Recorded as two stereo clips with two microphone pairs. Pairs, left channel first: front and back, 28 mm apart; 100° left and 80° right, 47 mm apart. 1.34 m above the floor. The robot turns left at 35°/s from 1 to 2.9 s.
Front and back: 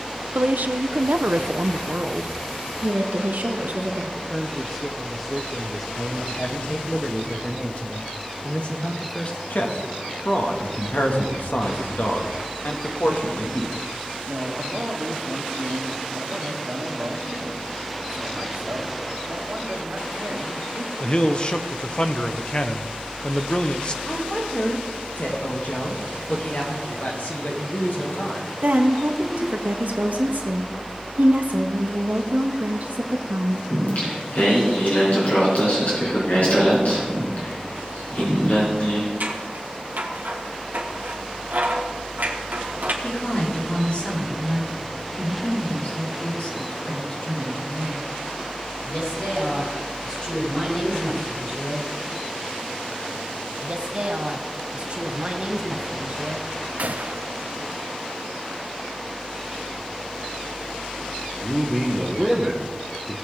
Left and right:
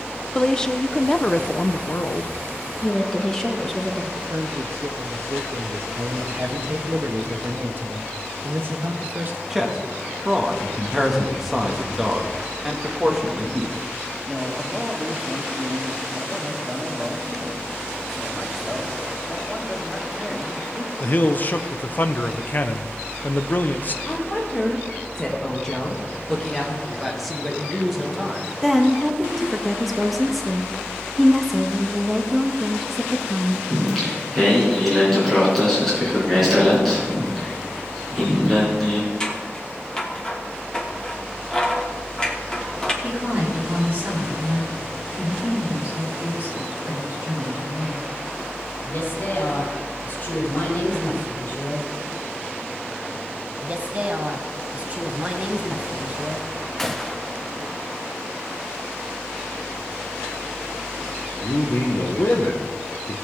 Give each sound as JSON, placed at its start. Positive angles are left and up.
{"t": 0.3, "sound": "a woman speaking", "azimuth_deg": 170, "distance_m": 0.5}
{"t": 2.8, "sound": "a woman speaking", "azimuth_deg": 180, "distance_m": 1.4}
{"t": 4.2, "sound": "a man speaking", "azimuth_deg": -80, "distance_m": 0.6}
{"t": 6.0, "sound": "a man speaking", "azimuth_deg": -40, "distance_m": 1.2}
{"t": 9.5, "sound": "a man speaking", "azimuth_deg": 5, "distance_m": 1.5}
{"t": 14.3, "sound": "a man speaking", "azimuth_deg": -170, "distance_m": 1.8}
{"t": 21.0, "sound": "a man speaking", "azimuth_deg": 55, "distance_m": 0.7}
{"t": 24.1, "sound": "a woman speaking", "azimuth_deg": 25, "distance_m": 2.0}
{"t": 26.9, "sound": "a man speaking", "azimuth_deg": 10, "distance_m": 1.8}
{"t": 28.6, "sound": "a woman speaking", "azimuth_deg": -170, "distance_m": 1.4}
{"t": 33.7, "sound": "singing", "azimuth_deg": 10, "distance_m": 4.5}
{"t": 39.2, "sound": "scissors", "azimuth_deg": 170, "distance_m": 1.4}
{"t": 43.0, "sound": "a woman speaking", "azimuth_deg": -25, "distance_m": 3.5}
{"t": 48.8, "sound": "a woman speaking", "azimuth_deg": 55, "distance_m": 4.5}
{"t": 53.6, "sound": "a woman speaking", "azimuth_deg": -135, "distance_m": 1.7}
{"t": 56.8, "sound": "a gunshot", "azimuth_deg": 180, "distance_m": 0.7}
{"t": 61.4, "sound": "a man speaking", "azimuth_deg": 80, "distance_m": 1.2}